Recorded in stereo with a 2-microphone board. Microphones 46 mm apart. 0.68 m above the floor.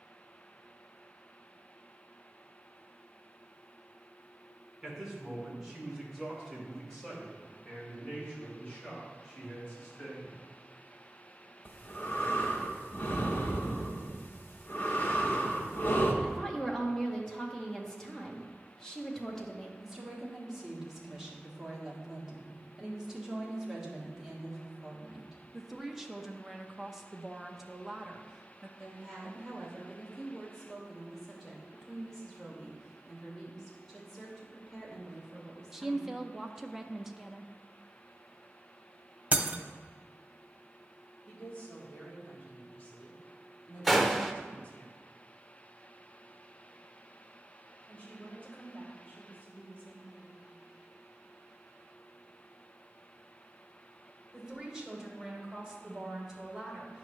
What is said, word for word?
At this moment, she was exhausted with excitement and the nature of the shock she had sustained. I thought you were all merely talking against time, she retorted to me. Mister Wickham had received his commission before I left London, and he was to join his regiment at the end of the fortnight. The three children ran across the barn to a ladder. There had, however, been a few words spoken on the subject between Missus Roby and her niece, which had served to prepare Emily for what was She and Phil walked to Redmond together. He did so very continuously, and then when she wanted to come back, she was to do the same thing. The three children ran across the barn to a ladder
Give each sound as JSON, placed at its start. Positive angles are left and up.
{"t": 4.8, "sound": "a man speaking", "side_deg": -5, "distance_m": 2.5}
{"t": 11.7, "sound": "breathing", "side_deg": 50, "distance_m": 0.9}
{"t": 16.2, "sound": "a woman speaking", "side_deg": 15, "distance_m": 1.0}
{"t": 19.8, "sound": "a woman speaking", "side_deg": -5, "distance_m": 1.6}
{"t": 25.5, "sound": "a woman speaking", "side_deg": -5, "distance_m": 0.7}
{"t": 28.8, "sound": "a woman speaking", "side_deg": 10, "distance_m": 2.5}
{"t": 35.7, "sound": "a woman speaking", "side_deg": -5, "distance_m": 0.5}
{"t": 39.3, "sound": "breaking glass", "side_deg": -35, "distance_m": 0.7}
{"t": 41.3, "sound": "a woman speaking", "side_deg": 35, "distance_m": 2.0}
{"t": 43.9, "sound": "a gunshot", "side_deg": 5, "distance_m": 0.6}
{"t": 47.9, "sound": "a woman speaking", "side_deg": 40, "distance_m": 2.5}
{"t": 54.3, "sound": "a woman speaking", "side_deg": -5, "distance_m": 2.0}